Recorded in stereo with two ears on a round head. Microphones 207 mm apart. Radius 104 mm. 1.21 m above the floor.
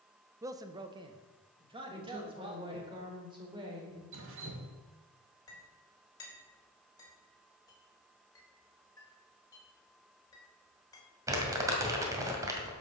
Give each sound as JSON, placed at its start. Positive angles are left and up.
{"t": 0.4, "sound": "a man speaking", "side_deg": -15, "distance_m": 0.8}
{"t": 1.9, "sound": "a woman speaking", "side_deg": -25, "distance_m": 3.5}
{"t": 4.1, "sound": "dripping", "side_deg": -65, "distance_m": 1.8}
{"t": 5.5, "sound": "a clink", "side_deg": 15, "distance_m": 3.0}
{"t": 11.3, "sound": "crumpling", "side_deg": -15, "distance_m": 1.9}